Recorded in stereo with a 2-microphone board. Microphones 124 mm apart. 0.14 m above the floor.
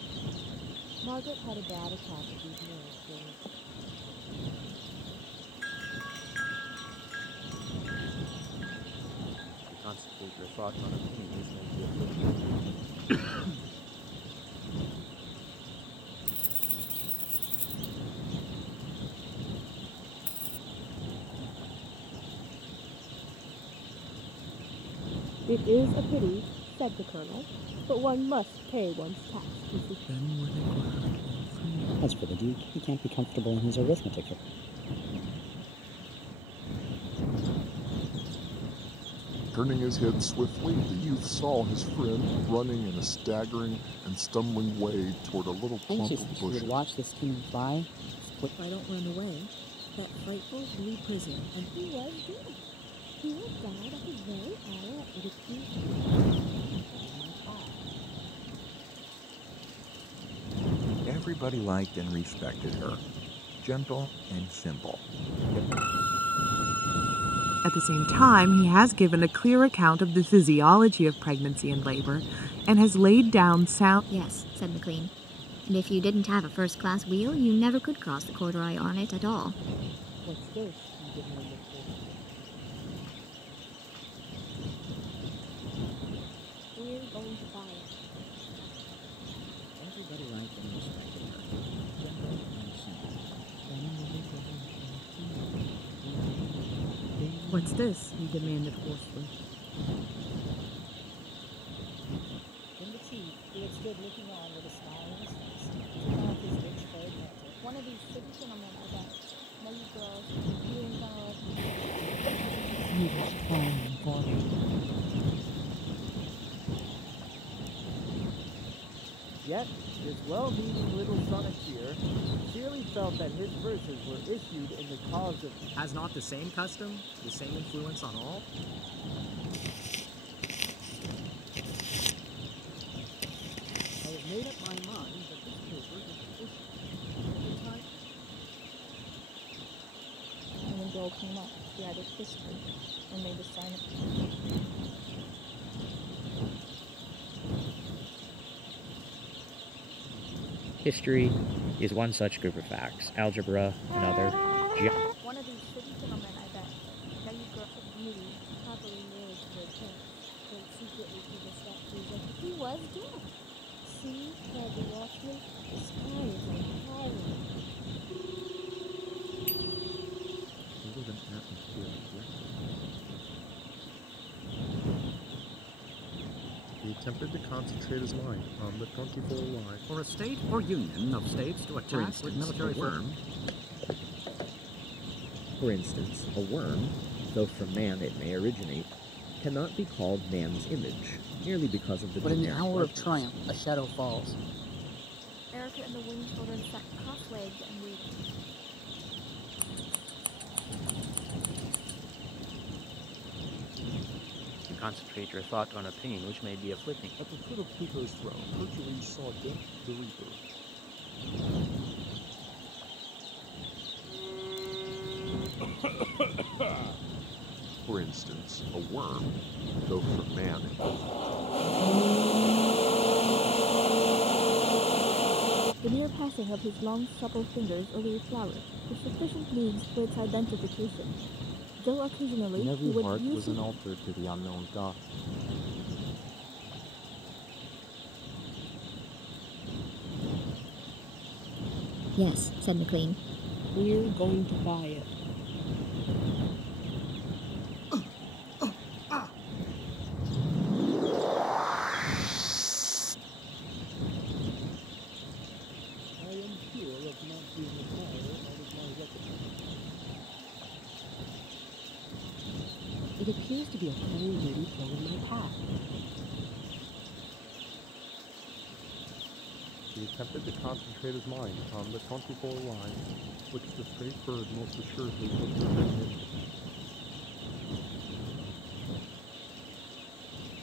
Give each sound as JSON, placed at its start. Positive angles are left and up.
{"t": 1.0, "sound": "a woman speaking", "side_deg": -35}
{"t": 3.5, "sound": "a bird", "side_deg": 70}
{"t": 5.6, "sound": "a doorbell", "side_deg": 0}
{"t": 9.7, "sound": "a man speaking", "side_deg": -45}
{"t": 13.1, "sound": "a cough", "side_deg": 5}
{"t": 16.3, "sound": "keys jangling", "side_deg": -10}
{"t": 25.5, "sound": "a woman speaking", "side_deg": -55}
{"t": 30.1, "sound": "a woman speaking", "side_deg": 0}
{"t": 32.0, "sound": "a man speaking", "side_deg": 70}
{"t": 39.5, "sound": "a man speaking", "side_deg": -5}
{"t": 45.9, "sound": "a man speaking", "side_deg": 40}
{"t": 48.6, "sound": "a woman speaking", "side_deg": 50}
{"t": 51.8, "sound": "a woman speaking", "side_deg": -35}
{"t": 55.1, "sound": "a woman speaking", "side_deg": 45}
{"t": 61.1, "sound": "a man speaking", "side_deg": 20}
{"t": 65.7, "sound": "a violin", "side_deg": 15}
{"t": 67.6, "sound": "a woman speaking", "side_deg": -20}
{"t": 74.1, "sound": "a woman speaking", "side_deg": -5}
{"t": 80.2, "sound": "a woman speaking", "side_deg": -55}
{"t": 86.8, "sound": "a woman speaking", "side_deg": 0}
{"t": 89.8, "sound": "a man speaking", "side_deg": 45}
{"t": 93.7, "sound": "a woman speaking", "side_deg": 85}
{"t": 97.5, "sound": "a woman speaking", "side_deg": 20}
{"t": 102.8, "sound": "a man speaking", "side_deg": 55}
{"t": 107.6, "sound": "a woman speaking", "side_deg": -50}
{"t": 111.6, "sound": "breathing", "side_deg": 85}
{"t": 112.9, "sound": "a woman speaking", "side_deg": 75}
{"t": 119.4, "sound": "a man speaking", "side_deg": -35}
{"t": 125.8, "sound": "a man speaking", "side_deg": 25}
{"t": 129.5, "sound": "tearing paper", "side_deg": 75}
{"t": 134.0, "sound": "a man speaking", "side_deg": 40}
{"t": 140.7, "sound": "a woman speaking", "side_deg": -30}
{"t": 150.8, "sound": "a man speaking", "side_deg": -10}
{"t": 153.9, "sound": "a trumpet", "side_deg": -65}
{"t": 155.2, "sound": "a woman speaking", "side_deg": 25}
{"t": 157.8, "sound": "a woman speaking", "side_deg": 45}
{"t": 162.4, "sound": "a woman speaking", "side_deg": -10}
{"t": 163.8, "sound": "a woman speaking", "side_deg": 60}
{"t": 168.1, "sound": "a ringtone", "side_deg": 50}
{"t": 169.5, "sound": "a bicycle bell", "side_deg": 20}
{"t": 170.8, "sound": "a man speaking", "side_deg": 10}
{"t": 176.8, "sound": "a man speaking", "side_deg": 40}
{"t": 179.9, "sound": "a man speaking", "side_deg": -15}
{"t": 181.9, "sound": "a man speaking", "side_deg": 10}
{"t": 183.5, "sound": "a toilet flushing", "side_deg": 40}
{"t": 185.6, "sound": "a man speaking", "side_deg": 20}
{"t": 192.2, "sound": "a man speaking", "side_deg": 40}
{"t": 195.5, "sound": "a woman speaking", "side_deg": 15}
{"t": 199.6, "sound": "scissors", "side_deg": -40}
{"t": 204.7, "sound": "a man speaking", "side_deg": 0}
{"t": 207.2, "sound": "a man speaking", "side_deg": -60}
{"t": 214.1, "sound": "a violin", "side_deg": -10}
{"t": 215.6, "sound": "a cough", "side_deg": 60}
{"t": 217.9, "sound": "a man speaking", "side_deg": -30}
{"t": 220.8, "sound": "a blender", "side_deg": 60}
{"t": 225.8, "sound": "a woman speaking", "side_deg": -40}
{"t": 232.6, "sound": "a man speaking", "side_deg": 30}
{"t": 242.2, "sound": "a woman speaking", "side_deg": -45}
{"t": 243.8, "sound": "a woman speaking", "side_deg": 70}
{"t": 247.9, "sound": "a shout", "side_deg": 25}
{"t": 249.6, "sound": "a whoosh", "side_deg": -5}
{"t": 256.2, "sound": "a man speaking", "side_deg": -85}
{"t": 263.2, "sound": "a woman speaking", "side_deg": -45}
{"t": 269.9, "sound": "a man speaking", "side_deg": 15}